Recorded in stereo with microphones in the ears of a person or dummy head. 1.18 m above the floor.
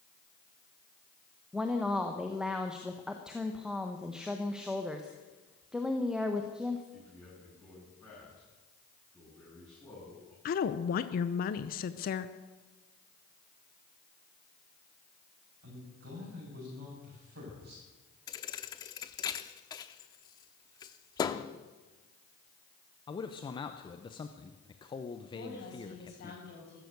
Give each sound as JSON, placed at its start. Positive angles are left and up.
{"t": 1.5, "sound": "a woman speaking", "side_deg": -5, "distance_m": 0.9}
{"t": 6.9, "sound": "a man speaking", "side_deg": 15, "distance_m": 9.5}
{"t": 10.4, "sound": "a woman speaking", "side_deg": 45, "distance_m": 0.7}
{"t": 15.6, "sound": "a man speaking", "side_deg": -55, "distance_m": 7.0}
{"t": 18.3, "sound": "a thud", "side_deg": 20, "distance_m": 0.9}
{"t": 23.1, "sound": "a man speaking", "side_deg": 25, "distance_m": 0.8}
{"t": 25.3, "sound": "a woman speaking", "side_deg": 50, "distance_m": 7.5}